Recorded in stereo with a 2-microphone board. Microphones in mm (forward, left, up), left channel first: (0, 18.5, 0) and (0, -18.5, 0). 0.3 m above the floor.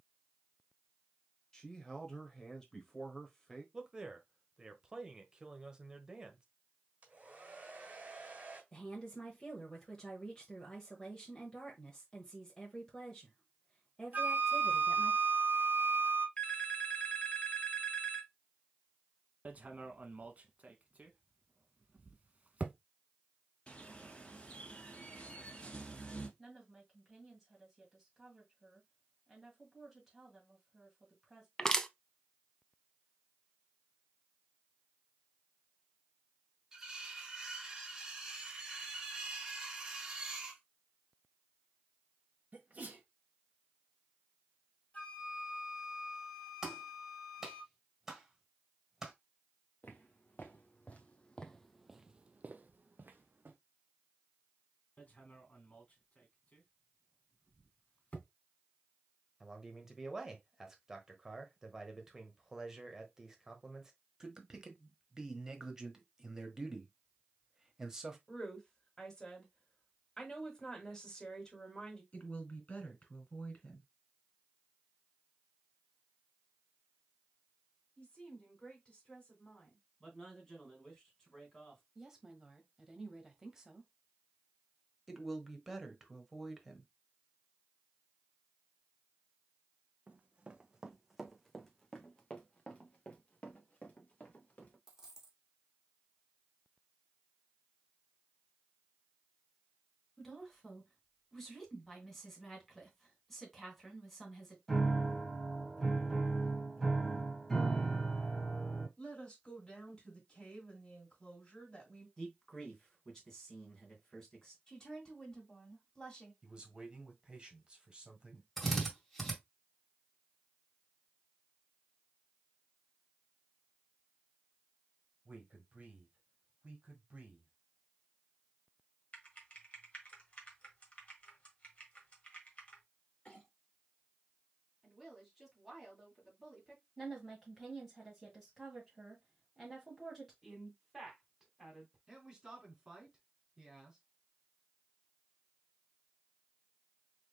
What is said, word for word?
She held her hands before her face. Look there. They are playing at killing us in their dance. The hand is my feeler with which I reach through isolation and darkness and seize every pleasure, every activity that my... Sledgehammer on mulch, take two. None of my companions had as yet discovered her, and I forbore to tell them of her for the present. Sledgehammer on mulch, take two. How long do you mean to be away? Asked Doctor Carr, divided between pleasure at these compliments. Should the picket be negligent in their duty? And suffer? Ruth, I said, I know it's not necessary to remind you. It will be better to avoid him. He seemed in great distress of mind. But neither gentleman wished to break off. Yes, my lord. At any rate, I think so. It will be better to avoid him. Udolpho was written by Missus Radcliffe, said Catherine with some hesitation. Let us go down to the cave in the enclosure that we... Deep grief, which this scene had at first ex... She turned to Winterbourne, blushing. He was waiting with patience for something... We could breathe. We could breathe. Will is just wild over the bully pick. None of my companions had as yet discovered her, and I forbore to... In fact, added... Can't we stop and fight? He asked.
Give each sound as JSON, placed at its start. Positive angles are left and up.
{"t": 1.5, "sound": "a man speaking", "side_deg": 15, "distance_m": 1.1}
{"t": 3.7, "sound": "a man speaking", "side_deg": -20, "distance_m": 1.0}
{"t": 7.0, "sound": "a hair dryer", "side_deg": -45, "distance_m": 2.0}
{"t": 8.7, "sound": "a woman speaking", "side_deg": 20, "distance_m": 1.4}
{"t": 14.1, "sound": "a flute", "side_deg": -60, "distance_m": 1.1}
{"t": 16.4, "sound": "a phone ringing", "side_deg": 35, "distance_m": 0.8}
{"t": 19.4, "sound": "hammering", "side_deg": -40, "distance_m": 0.8}
{"t": 23.7, "sound": "a bird", "side_deg": 35, "distance_m": 1.3}
{"t": 26.4, "sound": "a woman speaking", "side_deg": 0, "distance_m": 2.0}
{"t": 31.6, "sound": "crushing", "side_deg": 15, "distance_m": 0.5}
{"t": 36.7, "sound": "cutlery clinking", "side_deg": -10, "distance_m": 2.0}
{"t": 42.5, "sound": "a sneeze", "side_deg": -45, "distance_m": 1.1}
{"t": 44.9, "sound": "a flute", "side_deg": 40, "distance_m": 2.0}
{"t": 46.6, "sound": "a clap", "side_deg": -15, "distance_m": 1.6}
{"t": 49.8, "sound": "footsteps", "side_deg": 55, "distance_m": 1.4}
{"t": 55.0, "sound": "hammering", "side_deg": 45, "distance_m": 3.0}
{"t": 59.4, "sound": "a man speaking", "side_deg": -10, "distance_m": 1.2}
{"t": 64.2, "sound": "a man speaking", "side_deg": -15, "distance_m": 1.2}
{"t": 68.3, "sound": "a woman speaking", "side_deg": 20, "distance_m": 1.9}
{"t": 72.1, "sound": "a woman speaking", "side_deg": 45, "distance_m": 3.0}
{"t": 78.0, "sound": "a woman speaking", "side_deg": 35, "distance_m": 2.5}
{"t": 80.0, "sound": "a man speaking", "side_deg": 15, "distance_m": 2.5}
{"t": 82.0, "sound": "a woman speaking", "side_deg": -10, "distance_m": 1.4}
{"t": 85.1, "sound": "a woman speaking", "side_deg": -5, "distance_m": 1.1}
{"t": 90.1, "sound": "running footsteps", "side_deg": -45, "distance_m": 0.8}
{"t": 94.9, "sound": "a dropped coin", "side_deg": -10, "distance_m": 2.0}
{"t": 100.2, "sound": "a woman speaking", "side_deg": 10, "distance_m": 2.5}
{"t": 104.7, "sound": "a piano", "side_deg": 5, "distance_m": 1.8}
{"t": 109.0, "sound": "a woman speaking", "side_deg": 20, "distance_m": 2.0}
{"t": 112.2, "sound": "a man speaking", "side_deg": 15, "distance_m": 2.5}
{"t": 114.7, "sound": "a woman speaking", "side_deg": 20, "distance_m": 1.9}
{"t": 116.4, "sound": "a man speaking", "side_deg": -20, "distance_m": 2.0}
{"t": 118.6, "sound": "a drill", "side_deg": 5, "distance_m": 1.8}
{"t": 125.2, "sound": "a man speaking", "side_deg": -40, "distance_m": 1.7}
{"t": 129.1, "sound": "typing on a keyboard", "side_deg": 40, "distance_m": 1.6}
{"t": 133.2, "sound": "a clink", "side_deg": 35, "distance_m": 2.5}
{"t": 134.8, "sound": "a woman speaking", "side_deg": 0, "distance_m": 2.5}
{"t": 137.0, "sound": "a woman speaking", "side_deg": 5, "distance_m": 1.7}
{"t": 140.4, "sound": "a woman speaking", "side_deg": -5, "distance_m": 1.5}
{"t": 142.1, "sound": "a man speaking", "side_deg": -20, "distance_m": 3.0}